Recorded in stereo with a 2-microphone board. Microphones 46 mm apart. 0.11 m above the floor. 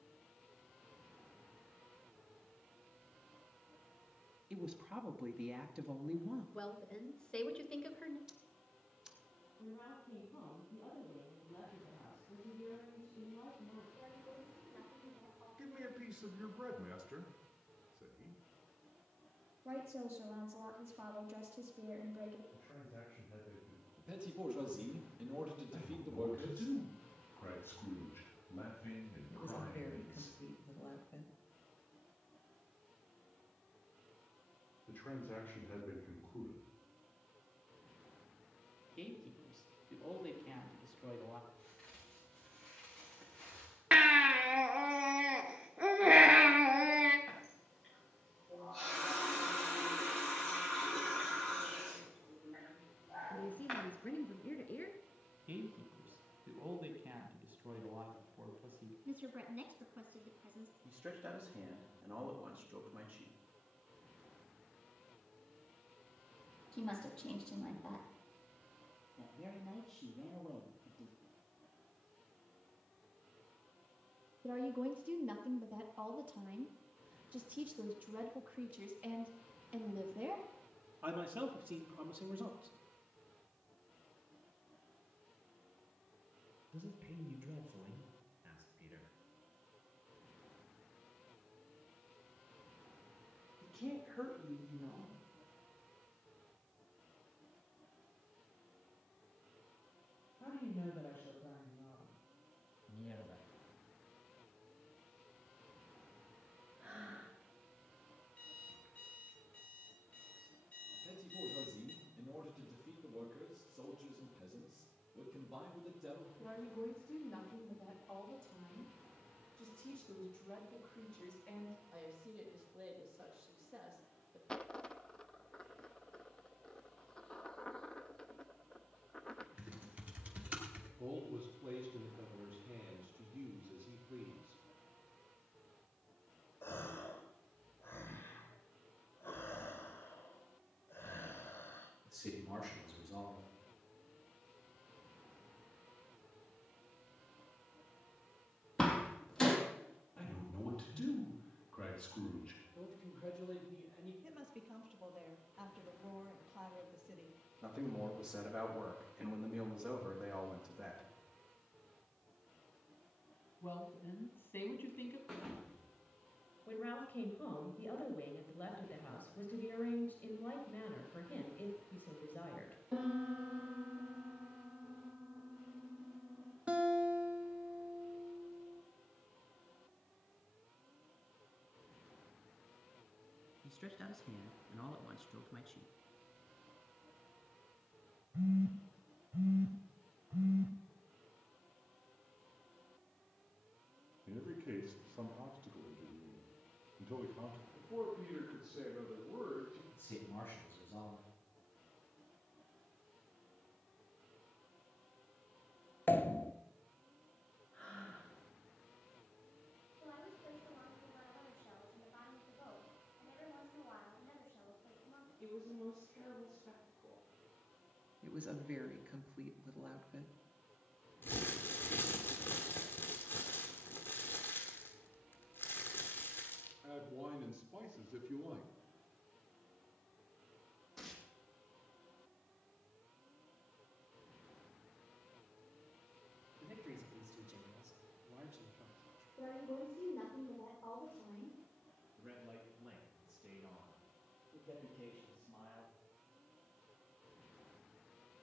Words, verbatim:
It was probably the act of only one. Well, then, say what you think of her. N- When Ralph came home, the other Wayne had left the house for he yearned in like manner to go and see nothing more of. Give me a piece of your bread, master, said he. Right so, Sir Launcelot, his father dressed his fear in break. The transaction had to do. The petty bourgeoisie, in order to defeat the workers, to do, cried Scrooge, laughing and It was a crying at very ease. complete little outfit. The transaction had been concluded. Gatekeepers, do all they can to destroy the light. Do you see how he's grinning from ear to ear? Gatekeepers do all they can to destroy the life of poor Pussy. Mister Brett next requested the presence. He stretched out his hand and all at once stroked my cheek. She must have changed him like that. That very night she ran away, didn't she? But are you going to do nothing but that all the time? Just teach those dreadful creatures and and live there? I myself have seen promising results. Does it pain you dreadfully? Asked Peter. It can't hurt you, you know. How do you know that I shall die in love? Mierda. Petty bourgeoisie, in order to defeat the workers, soldiers, and peasants, would combine with the devil. But are you going to do nothing but that all the time? Just teach those dreadful creatures and... I have seen it displayed with such success that... Gold was placed in the governor's hands to use as he pleased. The city marshal was resolved. I don't know what to do, cried Scrooge. Don't congratulate me any. It must be comfortable there, after the roar and clatter of the city. Nothing more was said about work, and when the meal was over, they all went to bed. Well, then, say what you think of. When Ralph came home, the other Wayne had left at the house was to be arranged in like manner for him if he so desired. He stretched out his hand and all at once stroked my cheek. In every case, some obstacle intervened, until the count... Before Peter could say another word, the city marshal was resolved. So I was placed alongside a lot of other shells in the bottom of the boat, and every once in a while another shell was placed among them. It was a most terrible spectacle. It was a very complete little outfit. Add wine and spices if you like. The victories of these two generals largely helped. But are you going to do nothing but that all the time? The red light blinked and stayed on. The deputation smiled.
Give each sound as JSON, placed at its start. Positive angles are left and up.
{"t": 4.5, "sound": "a woman speaking", "side_deg": -20, "distance_m": 1.5}
{"t": 6.5, "sound": "a woman speaking", "side_deg": 20, "distance_m": 1.1}
{"t": 8.3, "sound": "ticking", "side_deg": -15, "distance_m": 1.2}
{"t": 9.6, "sound": "a woman speaking", "side_deg": 60, "distance_m": 3.5}
{"t": 13.9, "sound": "a woman speaking", "side_deg": 5, "distance_m": 9.0}
{"t": 15.6, "sound": "a man speaking", "side_deg": -25, "distance_m": 1.9}
{"t": 19.6, "sound": "a woman speaking", "side_deg": -55, "distance_m": 3.5}
{"t": 22.5, "sound": "a man speaking", "side_deg": 50, "distance_m": 6.0}
{"t": 24.0, "sound": "a man speaking", "side_deg": -25, "distance_m": 3.0}
{"t": 25.7, "sound": "a man speaking", "side_deg": 60, "distance_m": 4.0}
{"t": 29.3, "sound": "a woman speaking", "side_deg": 55, "distance_m": 2.0}
{"t": 34.9, "sound": "a man speaking", "side_deg": 40, "distance_m": 4.0}
{"t": 38.9, "sound": "a man speaking", "side_deg": 10, "distance_m": 3.0}
{"t": 41.5, "sound": "a crack", "side_deg": 20, "distance_m": 9.0}
{"t": 43.9, "sound": "a baby crying", "side_deg": -30, "distance_m": 1.2}
{"t": 47.3, "sound": "a running tap", "side_deg": 5, "distance_m": 6.5}
{"t": 53.3, "sound": "a woman speaking", "side_deg": 40, "distance_m": 1.5}
{"t": 55.5, "sound": "a man speaking", "side_deg": -55, "distance_m": 2.5}
{"t": 59.0, "sound": "a woman speaking", "side_deg": -45, "distance_m": 2.0}
{"t": 60.8, "sound": "a man speaking", "side_deg": -40, "distance_m": 3.5}
{"t": 66.7, "sound": "a woman speaking", "side_deg": 15, "distance_m": 4.0}
{"t": 69.2, "sound": "a man speaking", "side_deg": 5, "distance_m": 2.0}
{"t": 74.4, "sound": "a woman speaking", "side_deg": -40, "distance_m": 2.0}
{"t": 81.0, "sound": "a man speaking", "side_deg": -50, "distance_m": 2.0}
{"t": 86.7, "sound": "a man speaking", "side_deg": -50, "distance_m": 2.5}
{"t": 93.6, "sound": "a woman speaking", "side_deg": 0, "distance_m": 5.5}
{"t": 100.4, "sound": "a woman speaking", "side_deg": 55, "distance_m": 2.5}
{"t": 102.9, "sound": "a man speaking", "side_deg": 20, "distance_m": 1.1}
{"t": 106.8, "sound": "breathing", "side_deg": -40, "distance_m": 5.0}
{"t": 108.4, "sound": "an alarm clock", "side_deg": 25, "distance_m": 3.5}
{"t": 110.9, "sound": "a man speaking", "side_deg": -10, "distance_m": 3.0}
{"t": 116.4, "sound": "a woman speaking", "side_deg": 20, "distance_m": 5.5}
{"t": 121.9, "sound": "a woman speaking", "side_deg": -35, "distance_m": 3.5}
{"t": 124.5, "sound": "a dropped coin", "side_deg": 20, "distance_m": 0.6}
{"t": 129.6, "sound": "typing on a keyboard", "side_deg": -40, "distance_m": 2.0}
{"t": 131.0, "sound": "a man speaking", "side_deg": -45, "distance_m": 3.0}
{"t": 136.6, "sound": "a gasp", "side_deg": 70, "distance_m": 1.4}
{"t": 142.1, "sound": "a man speaking", "side_deg": -5, "distance_m": 6.5}
{"t": 148.8, "sound": "a door slam", "side_deg": 10, "distance_m": 3.0}
{"t": 150.2, "sound": "a man speaking", "side_deg": 15, "distance_m": 4.5}
{"t": 152.8, "sound": "a man speaking", "side_deg": 15, "distance_m": 5.5}
{"t": 154.2, "sound": "a woman speaking", "side_deg": -20, "distance_m": 2.0}
{"t": 157.6, "sound": "a man speaking", "side_deg": -20, "distance_m": 3.5}
{"t": 163.6, "sound": "a woman speaking", "side_deg": 55, "distance_m": 2.5}
{"t": 165.3, "sound": "a thud", "side_deg": -5, "distance_m": 4.5}
{"t": 166.7, "sound": "a woman speaking", "side_deg": 40, "distance_m": 2.5}
{"t": 172.9, "sound": "a piano", "side_deg": -20, "distance_m": 3.0}
{"t": 176.7, "sound": "a guitar", "side_deg": -30, "distance_m": 1.3}
{"t": 183.6, "sound": "a man speaking", "side_deg": 10, "distance_m": 1.2}
{"t": 188.3, "sound": "a phone buzzing", "side_deg": -65, "distance_m": 1.5}
{"t": 194.3, "sound": "a man speaking", "side_deg": -50, "distance_m": 2.5}
{"t": 197.7, "sound": "a man speaking", "side_deg": -25, "distance_m": 4.5}
{"t": 199.9, "sound": "a man speaking", "side_deg": 60, "distance_m": 8.5}
{"t": 206.1, "sound": "a pop", "side_deg": 50, "distance_m": 0.7}
{"t": 207.7, "sound": "breathing", "side_deg": 20, "distance_m": 5.5}
{"t": 210.0, "sound": "a woman speaking", "side_deg": 55, "distance_m": 8.5}
{"t": 215.4, "sound": "a woman speaking", "side_deg": 10, "distance_m": 6.5}
{"t": 218.2, "sound": "a woman speaking", "side_deg": -35, "distance_m": 1.5}
{"t": 221.2, "sound": "crumpling", "side_deg": 60, "distance_m": 1.3}
{"t": 226.8, "sound": "a man speaking", "side_deg": -40, "distance_m": 2.0}
{"t": 231.0, "sound": "tearing paper", "side_deg": 5, "distance_m": 2.0}
{"t": 236.6, "sound": "a man speaking", "side_deg": -50, "distance_m": 4.0}
{"t": 239.4, "sound": "a woman speaking", "side_deg": 50, "distance_m": 4.0}
{"t": 242.2, "sound": "a man speaking", "side_deg": -15, "distance_m": 6.0}
{"t": 244.5, "sound": "a man speaking", "side_deg": 15, "distance_m": 8.5}